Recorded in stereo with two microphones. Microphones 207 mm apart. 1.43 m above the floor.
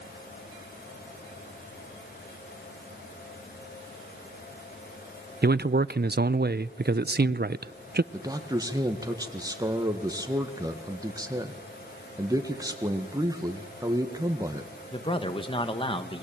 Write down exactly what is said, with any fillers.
He went to work in his own way because it seemed right. The doctor's hand touched the scar of the sword cut on Dick's head, and Dick explained briefly how he had come by it. The brother was not allowed to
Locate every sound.
5.4 s a man speaking: 55° right (ahead or behind), 0.5 m
8.1 s a man speaking: 20° right (ahead or behind), 1.7 m
14.9 s a man speaking: 25° left (ahead or behind), 1.7 m